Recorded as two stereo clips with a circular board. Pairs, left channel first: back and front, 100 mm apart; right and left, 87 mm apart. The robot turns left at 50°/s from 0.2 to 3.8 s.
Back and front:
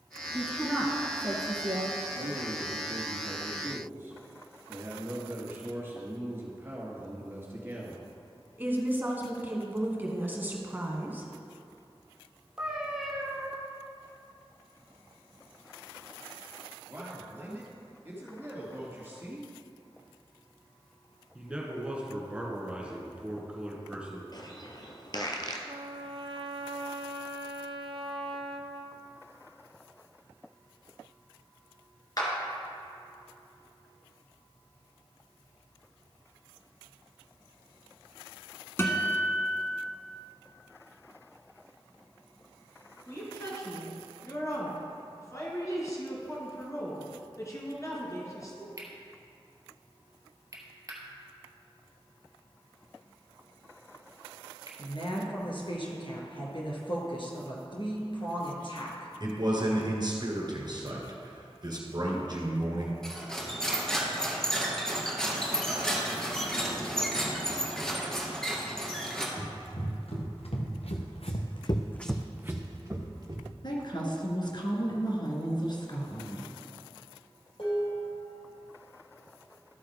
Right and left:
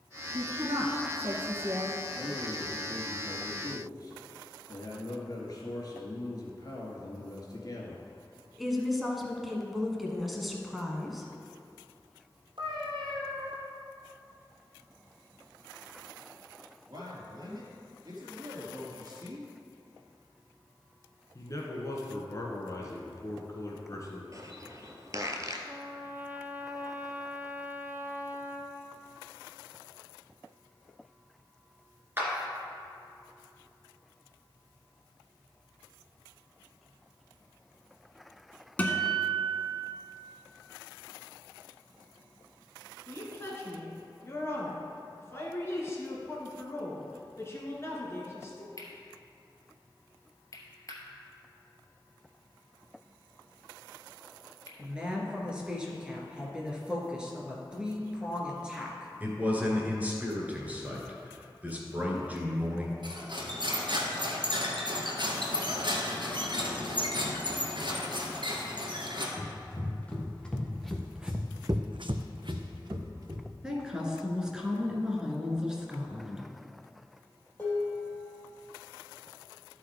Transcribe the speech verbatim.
You cannot, said Cicero. They have no better source of means of power than the West again. Is Miss Osmond capable of giving us a surprise? Wow, Link, it's a riddle, don't you see? He never was for barbarizing a poor colored person. That you will navigate this thing. The man from the spacer camp had been the focus of a three-pronged attack. It was an inspiriting sight, this bright June morning. Their custom was common in the Highlands of Scotland.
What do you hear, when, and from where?
0.3 s a woman speaking: 95° left, 1.7 m; by 2.0 s 15° left, 1.7 m
2.1 s a man speaking: 20° left, 2 m; by 8.1 s 65° right, 2 m
8.6 s a woman speaking: 5° left, 1.1 m
12.6 s a cat meowing: 80° left, 2.0 m
16.9 s a man speaking: 65° left, 2.5 m
21.4 s a man speaking: 75° right, 1.7 m
24.3 s a bird: 135° left, 1.0 m
25.7 s a trumpet: 25° left, 0.6 m
32.2 s a clap: 145° left, 2 m
38.8 s a guitar: 145° right, 0.9 m
43.1 s a woman speaking: 135° right, 2.5 m
48.8 s cutlery clinking: 50° right, 1.7 m
54.8 s a woman speaking: 165° left, 2 m
59.2 s a man speaking: 25° left, 1.9 m
63.0 s cutlery clinking: 95° left, 1.6 m
69.4 s running footsteps: 160° right, 3 m; by 73.4 s 45° left, 2 m
73.6 s a woman speaking: 170° left, 1.7 m
77.6 s dishes clattering: 155° right, 3 m